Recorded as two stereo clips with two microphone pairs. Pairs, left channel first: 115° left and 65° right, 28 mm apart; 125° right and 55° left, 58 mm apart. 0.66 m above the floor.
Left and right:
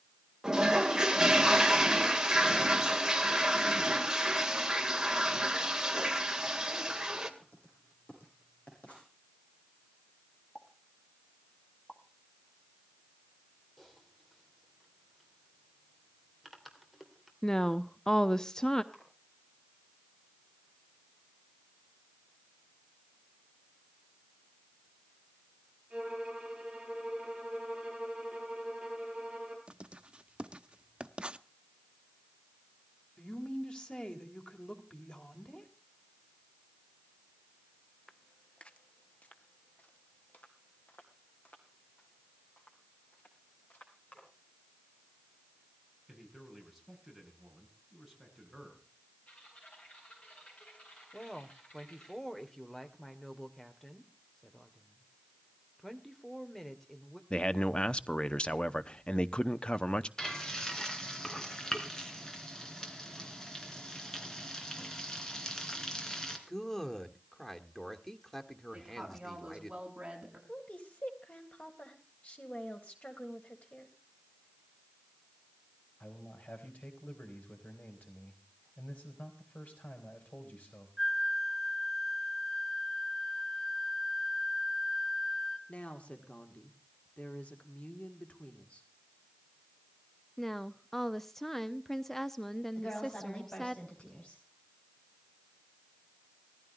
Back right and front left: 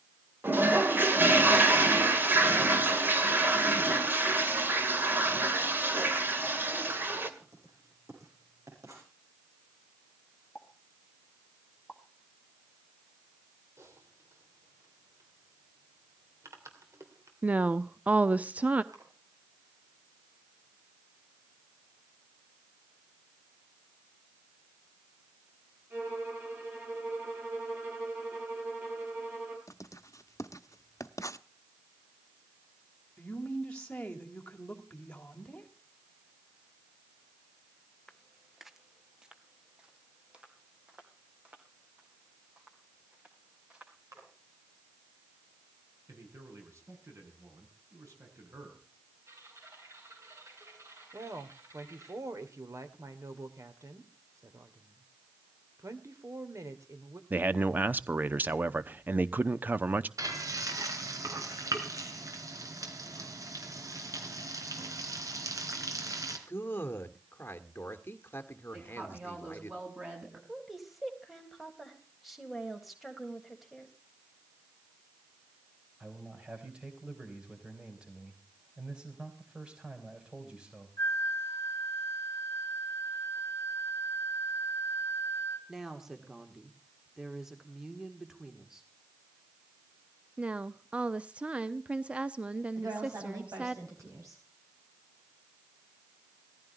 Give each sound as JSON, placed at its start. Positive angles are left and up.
{"t": 0.4, "sound": "a toilet flushing", "azimuth_deg": 0, "distance_m": 2.0}
{"t": 7.4, "sound": "writing", "azimuth_deg": 75, "distance_m": 8.0}
{"t": 10.6, "sound": "a pop", "azimuth_deg": 155, "distance_m": 2.5}
{"t": 13.8, "sound": "typing on a keyboard", "azimuth_deg": 30, "distance_m": 3.0}
{"t": 17.4, "sound": "a woman speaking", "azimuth_deg": 70, "distance_m": 0.6}
{"t": 18.9, "sound": "a splash", "azimuth_deg": 50, "distance_m": 4.0}
{"t": 25.9, "sound": "a violin", "azimuth_deg": 0, "distance_m": 9.0}
{"t": 29.7, "sound": "writing", "azimuth_deg": -115, "distance_m": 0.7}
{"t": 33.2, "sound": "a woman speaking", "azimuth_deg": 165, "distance_m": 2.5}
{"t": 38.1, "sound": "footsteps", "azimuth_deg": 165, "distance_m": 0.6}
{"t": 44.1, "sound": "a splash", "azimuth_deg": 75, "distance_m": 6.0}
{"t": 46.1, "sound": "a man speaking", "azimuth_deg": 20, "distance_m": 6.0}
{"t": 49.3, "sound": "typing on a keyboard", "azimuth_deg": 80, "distance_m": 8.5}
{"t": 51.1, "sound": "a woman speaking", "azimuth_deg": 35, "distance_m": 2.0}
{"t": 57.3, "sound": "a man speaking", "azimuth_deg": 85, "distance_m": 0.7}
{"t": 60.2, "sound": "frying", "azimuth_deg": 45, "distance_m": 3.0}
{"t": 66.5, "sound": "a man speaking", "azimuth_deg": -175, "distance_m": 1.5}
{"t": 68.7, "sound": "a woman speaking", "azimuth_deg": -5, "distance_m": 5.5}
{"t": 70.5, "sound": "a woman speaking", "azimuth_deg": 145, "distance_m": 3.0}
{"t": 76.0, "sound": "a man speaking", "azimuth_deg": 125, "distance_m": 4.5}
{"t": 81.0, "sound": "a flute", "azimuth_deg": -170, "distance_m": 1.2}
{"t": 85.7, "sound": "a woman speaking", "azimuth_deg": 135, "distance_m": 2.0}
{"t": 90.4, "sound": "a woman speaking", "azimuth_deg": 55, "distance_m": 0.6}
{"t": 92.8, "sound": "a woman speaking", "azimuth_deg": 70, "distance_m": 4.5}